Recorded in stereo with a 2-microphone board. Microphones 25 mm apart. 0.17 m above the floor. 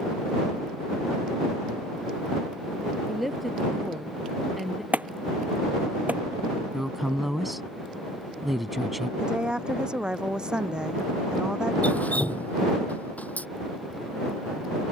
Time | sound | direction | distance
3.1 | a woman speaking | centre (ahead or behind) | ?
4.9 | an alarm | 85° right | ?
6.7 | a woman speaking | 5° right (ahead or behind) | ?
9.2 | a woman speaking | 30° right (ahead or behind) | ?
11.8 | dripping | 80° left | ?